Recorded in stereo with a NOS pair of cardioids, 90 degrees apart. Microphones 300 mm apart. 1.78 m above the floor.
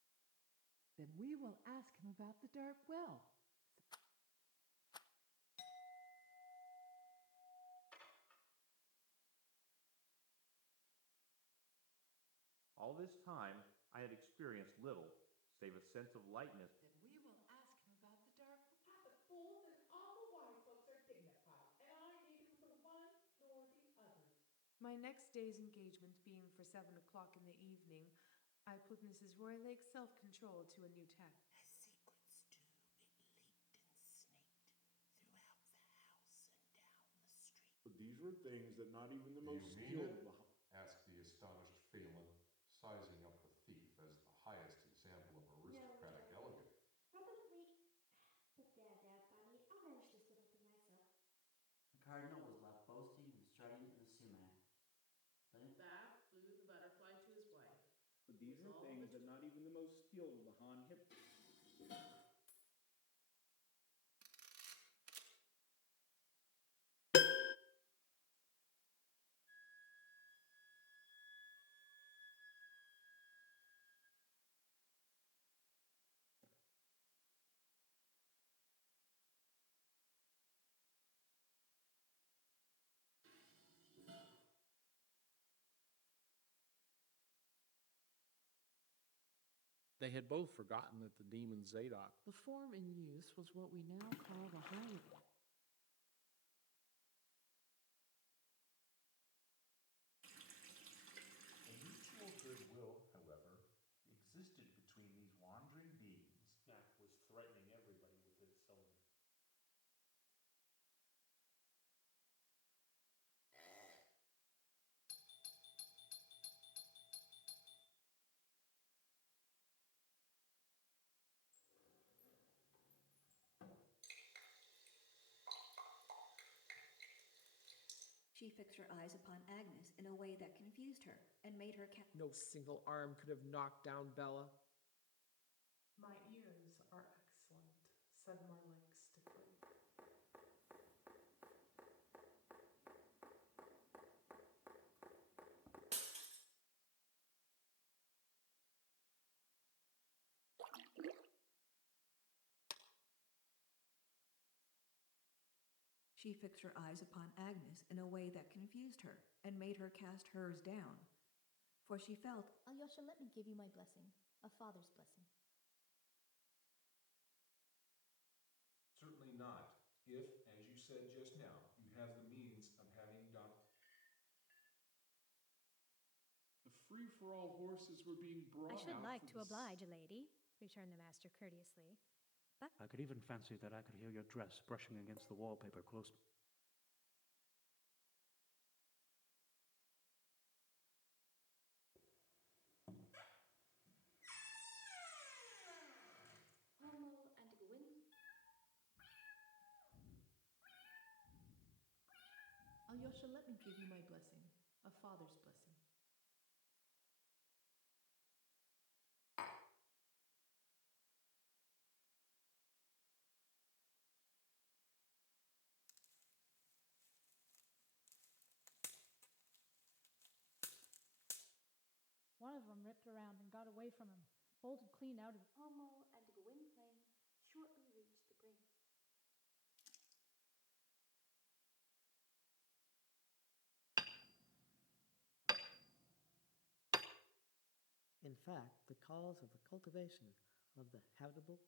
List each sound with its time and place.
1.0 s a woman speaking: 35° right, 0.9 m
3.9 s a rattle: 15° left, 0.6 m
5.6 s a clink: 30° left, 2.5 m
7.9 s dishes clattering: 5° left, 6.5 m
12.8 s a man speaking: 70° right, 1.2 m
16.8 s a woman speaking: 55° right, 5 m
18.8 s a woman speaking: 25° left, 7 m
24.8 s a woman speaking: 65° left, 1.9 m
31.5 s whispering: 25° left, 1.4 m
37.9 s a man speaking: 15° right, 3.5 m
39.4 s a man speaking: 15° right, 8 m
45.6 s a woman speaking: 25° right, 10 m
51.9 s a man speaking: 70° left, 7 m
55.8 s a woman speaking: 45° right, 5 m
58.3 s a man speaking: 40° left, 3 m
61.1 s dishes clattering: 40° left, 3.5 m
62.5 s a dropped coin: 60° left, 4.5 m
64.2 s a camera shutter: 55° right, 3 m
67.1 s a piano: 40° left, 0.6 m
69.5 s a flute: 5° left, 8 m
76.4 s footsteps: 35° right, 5.5 m
83.2 s dishes clattering: 50° right, 7 m
90.0 s a man speaking: 35° right, 0.6 m
92.3 s a woman speaking: 50° right, 1.1 m
94.0 s a splash: 65° left, 1.2 m
100.2 s a running tap: 45° right, 2.5 m
101.7 s a man speaking: 15° left, 9 m
106.7 s a man speaking: 20° left, 8.5 m
113.5 s a squeak: 5° left, 4.5 m
115.1 s a doorbell: 60° left, 3.5 m
121.5 s a sliding door: 55° left, 4 m
124.0 s dripping: 35° right, 7 m
128.3 s a woman speaking: 30° left, 3.5 m
132.1 s a woman speaking: 40° left, 1.3 m
136.0 s a woman speaking: 55° left, 7.5 m
139.3 s dripping: 5° right, 5 m
145.9 s breaking glass: 25° right, 2.5 m
150.6 s a splash: 50° right, 0.6 m
152.7 s a clap: 30° left, 1.3 m
156.2 s a woman speaking: 60° left, 1.9 m
162.7 s a woman speaking: 15° left, 2 m
169.0 s a man speaking: 55° left, 8 m
173.6 s a clink: 10° right, 7.5 m
176.7 s a woman speaking: 25° right, 3 m
178.7 s a woman speaking: straight ahead, 0.8 m
182.8 s a man speaking: 5° left, 1.1 m
185.2 s a clink: 10° right, 3 m
191.9 s a squeak: 10° left, 5 m
196.8 s a woman speaking: 35° right, 5 m
198.1 s a cat meowing: 65° left, 5 m
202.9 s a woman speaking: 65° right, 2.5 m
209.4 s tapping: 65° left, 3.5 m
215.9 s a pop: 10° left, 1.9 m
222.4 s a woman speaking: 5° right, 0.9 m
225.6 s a woman speaking: 10° right, 5 m
229.8 s crumpling: 60° left, 3 m
234.0 s hammering: 15° right, 1.1 m
238.2 s a man speaking: 50° left, 1.0 m